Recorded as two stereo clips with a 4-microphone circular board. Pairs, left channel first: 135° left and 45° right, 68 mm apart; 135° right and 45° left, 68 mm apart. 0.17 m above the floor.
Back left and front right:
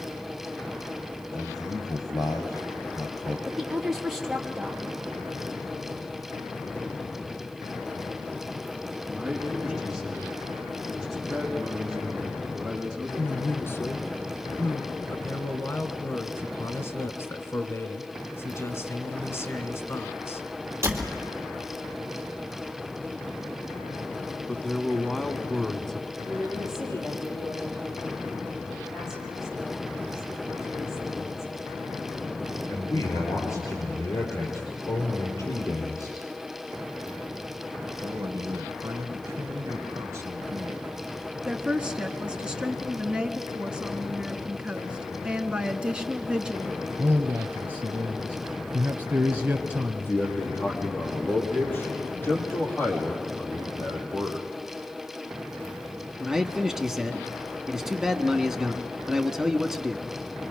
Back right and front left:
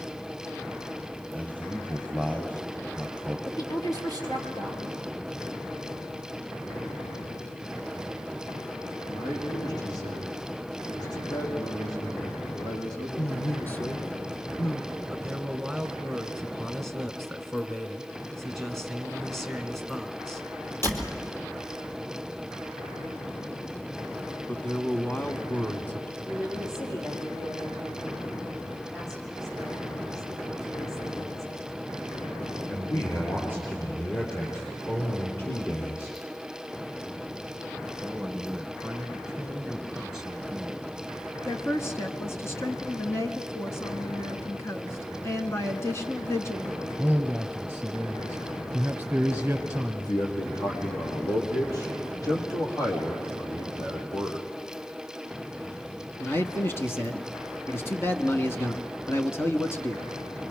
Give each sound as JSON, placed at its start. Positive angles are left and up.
{"t": 1.3, "sound": "a man speaking", "azimuth_deg": 155, "distance_m": 4.0}
{"t": 3.5, "sound": "a woman speaking", "azimuth_deg": -125, "distance_m": 4.0}
{"t": 9.1, "sound": "a man speaking", "azimuth_deg": -125, "distance_m": 9.0}
{"t": 13.2, "sound": "a man speaking", "azimuth_deg": 170, "distance_m": 1.5}
{"t": 15.1, "sound": "a man speaking", "azimuth_deg": 140, "distance_m": 1.5}
{"t": 20.8, "sound": "a door slam", "azimuth_deg": -85, "distance_m": 3.0}
{"t": 24.5, "sound": "a man speaking", "azimuth_deg": -150, "distance_m": 1.1}
{"t": 26.2, "sound": "a woman speaking", "azimuth_deg": -175, "distance_m": 8.5}
{"t": 32.7, "sound": "a man speaking", "azimuth_deg": 170, "distance_m": 4.0}
{"t": 38.0, "sound": "a man speaking", "azimuth_deg": -35, "distance_m": 1.6}
{"t": 41.5, "sound": "a woman speaking", "azimuth_deg": -115, "distance_m": 1.4}
{"t": 47.0, "sound": "a man speaking", "azimuth_deg": -15, "distance_m": 1.3}
{"t": 50.0, "sound": "a man speaking", "azimuth_deg": -160, "distance_m": 5.5}
{"t": 56.2, "sound": "a man speaking", "azimuth_deg": -120, "distance_m": 1.2}